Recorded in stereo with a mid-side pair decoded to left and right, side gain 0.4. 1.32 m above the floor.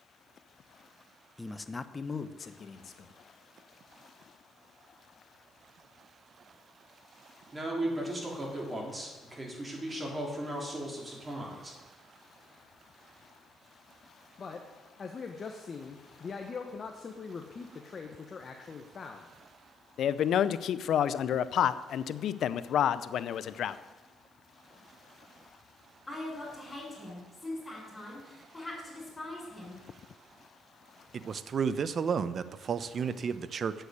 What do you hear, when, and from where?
1.4 s a man speaking: 10° left, 0.8 m; by 3.1 s 55° left, 1.5 m
7.5 s a man speaking: 30° right, 3.5 m
14.4 s a man speaking: 40° left, 1.2 m
20.0 s a man speaking: 65° left, 0.6 m
26.1 s a woman speaking: 20° left, 6.5 m
31.1 s a man speaking: 55° right, 0.7 m